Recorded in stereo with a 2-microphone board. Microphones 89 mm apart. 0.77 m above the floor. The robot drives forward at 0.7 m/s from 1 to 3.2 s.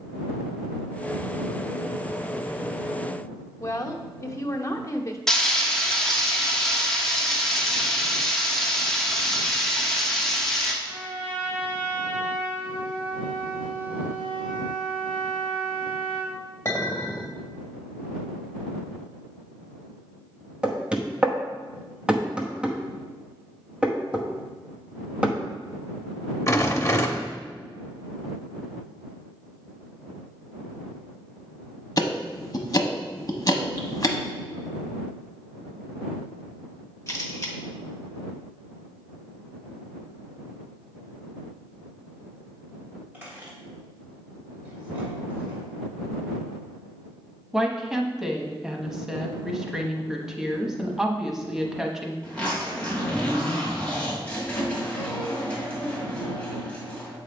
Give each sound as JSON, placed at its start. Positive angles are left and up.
{"t": 3.6, "sound": "a woman speaking", "side_deg": 35, "distance_m": 0.7}
{"t": 5.3, "sound": "frying", "side_deg": 5, "distance_m": 1.2}
{"t": 10.8, "sound": "a trumpet", "side_deg": -15, "distance_m": 2.5}
{"t": 16.6, "sound": "a clink", "side_deg": 30, "distance_m": 2.0}
{"t": 20.6, "sound": "knocking", "side_deg": -10, "distance_m": 0.9}
{"t": 26.5, "sound": "a rattle", "side_deg": 30, "distance_m": 0.6}
{"t": 32.0, "sound": "ticking", "side_deg": 45, "distance_m": 0.9}
{"t": 37.1, "sound": "a camera shutter", "side_deg": 35, "distance_m": 1.0}
{"t": 43.1, "sound": "a squeak", "side_deg": -20, "distance_m": 3.0}
{"t": 47.5, "sound": "a woman speaking", "side_deg": -5, "distance_m": 0.9}
{"t": 52.2, "sound": "a zipper", "side_deg": 15, "distance_m": 2.5}
{"t": 54.2, "sound": "a squeak", "side_deg": 15, "distance_m": 2.0}